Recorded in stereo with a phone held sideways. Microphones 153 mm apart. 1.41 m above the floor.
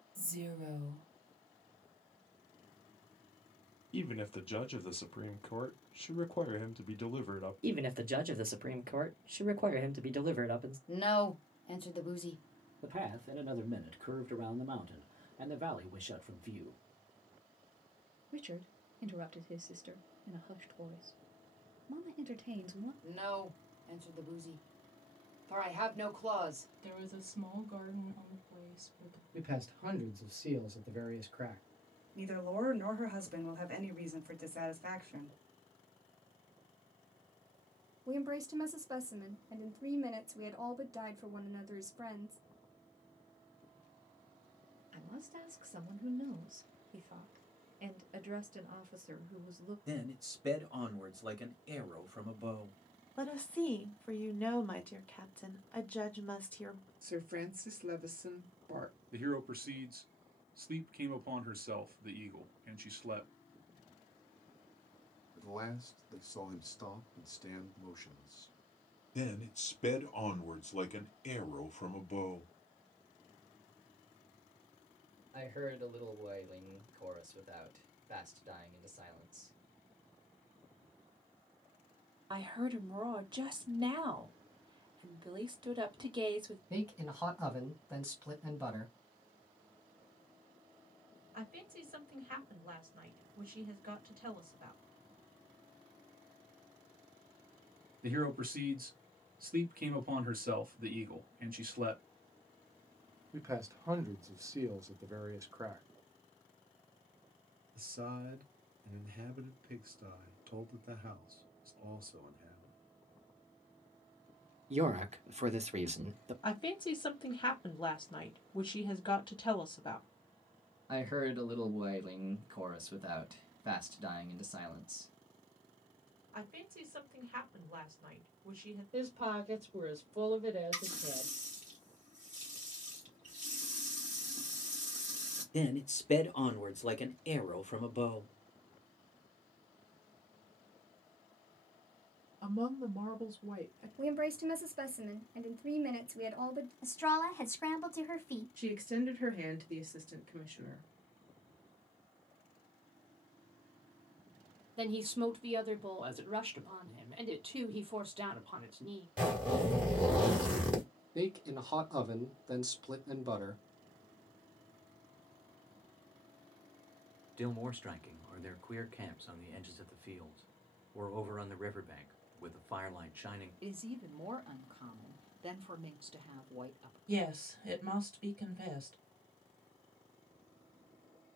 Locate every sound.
0.1 s a woman speaking: 65° right (ahead or behind), 1.3 m
3.9 s a man speaking: 40° left (ahead or behind), 0.7 m
7.6 s a man speaking: 70° right (ahead or behind), 0.7 m
10.9 s a woman speaking: 35° left (ahead or behind), 0.7 m
12.8 s a man speaking: 50° right (ahead or behind), 0.6 m
18.3 s a woman speaking: 55° right (ahead or behind), 0.6 m
23.0 s a woman speaking: 45° right (ahead or behind), 1.2 m
26.8 s a woman speaking: 60° right (ahead or behind), 1.3 m
29.3 s a man speaking: 75° right (ahead or behind), 1.0 m
32.1 s a woman speaking: 85° right, 1.1 m
38.1 s a woman speaking: 20° right (ahead or behind), 0.7 m
44.9 s a woman speaking: 60° right (ahead or behind), 0.7 m
49.9 s a man speaking: 25° right (ahead or behind), 0.8 m
53.2 s a woman speaking: 10° left (ahead or behind), 0.7 m
57.0 s a woman speaking: 65° right (ahead or behind), 0.9 m
59.1 s a man speaking: 75° right (ahead or behind), 0.6 m
65.3 s a man speaking: 25° left (ahead or behind), 0.8 m
69.2 s a man speaking: 50° left (ahead or behind), 0.6 m
75.3 s a man speaking: 55° right (ahead or behind), 1.2 m
82.3 s a woman speaking: 30° right (ahead or behind), 0.7 m
86.7 s a man speaking: 5° right (ahead or behind), 1.2 m
91.3 s a woman speaking: 65° right (ahead or behind), 1.3 m
98.0 s a man speaking: 70° right (ahead or behind), 0.9 m
103.3 s a man speaking: 20° right (ahead or behind), 0.6 m
107.8 s a man speaking: 70° right (ahead or behind), 0.9 m
114.7 s a man speaking: 45° right (ahead or behind), 0.6 m
116.4 s a woman speaking: 30° left (ahead or behind), 0.6 m
120.9 s a man speaking: 30° right (ahead or behind), 1.1 m
126.3 s a woman speaking: 65° right (ahead or behind), 1.3 m
128.9 s a woman speaking: 40° right (ahead or behind), 0.9 m
130.7 s a running tap: 50° right (ahead or behind), 1.0 m
135.5 s a man speaking: 50° left (ahead or behind), 0.6 m
142.4 s a woman speaking: 55° right (ahead or behind), 0.8 m
144.0 s a woman speaking: 75° right (ahead or behind), 0.7 m
146.8 s a woman speaking: 15° left (ahead or behind), 0.6 m
148.6 s a woman speaking: 60° right (ahead or behind), 1.0 m
154.8 s a woman speaking: 35° right (ahead or behind), 0.8 m
159.2 s a zipper: 5° right (ahead or behind), 1.2 m
161.2 s a man speaking: 25° right (ahead or behind), 0.7 m
167.4 s a man speaking: 10° right (ahead or behind), 0.8 m
173.6 s a woman speaking: 35° right (ahead or behind), 0.6 m
177.1 s a woman speaking: 70° right (ahead or behind), 1.3 m